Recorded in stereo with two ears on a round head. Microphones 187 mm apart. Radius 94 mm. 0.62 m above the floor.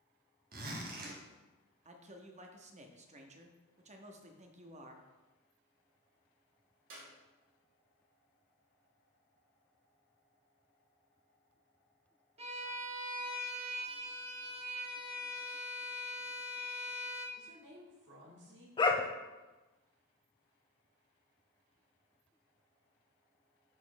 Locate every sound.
0.5 s a zipper: 45° right (ahead or behind), 1.1 m
1.9 s a man speaking: 35° right (ahead or behind), 0.7 m
6.9 s a clap: 65° right (ahead or behind), 2.5 m
12.4 s a violin: 30° right (ahead or behind), 0.9 m
17.4 s a woman speaking: 60° right (ahead or behind), 1.6 m
18.8 s a dog barking: 20° left (ahead or behind), 0.6 m